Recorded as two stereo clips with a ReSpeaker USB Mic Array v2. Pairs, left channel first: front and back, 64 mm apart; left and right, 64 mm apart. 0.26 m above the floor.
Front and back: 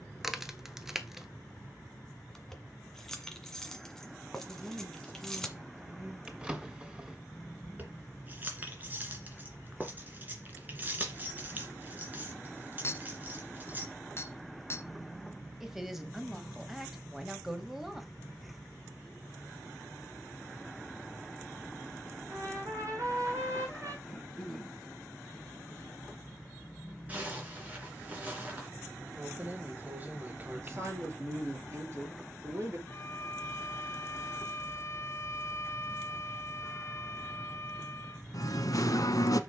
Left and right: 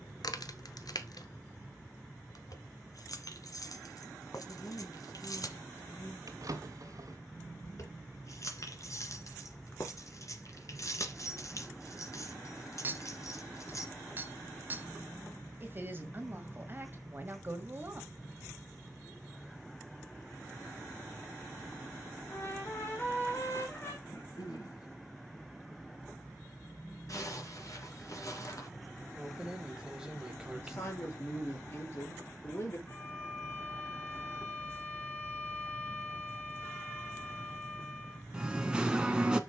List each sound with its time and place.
0.2 s a crack: 95° left, 0.9 m
2.3 s keys jangling: 85° left, 1.5 m
4.5 s a woman speaking: 120° left, 3.5 m
6.3 s a drawer: 105° right, 1.6 m
7.8 s keys jangling: 120° left, 2 m
12.8 s a clink: 40° right, 1.0 m
15.6 s a woman speaking: 100° right, 1.6 m
22.3 s a trumpet: 140° left, 3 m
24.0 s throat clearing: 95° left, 4 m
27.1 s a zipper: 115° left, 3.5 m
29.2 s keys jangling: 160° right, 1.0 m
30.6 s a man speaking: 135° left, 4 m
32.9 s a violin: 45° left, 1.9 m
38.3 s singing: 15° right, 1.0 m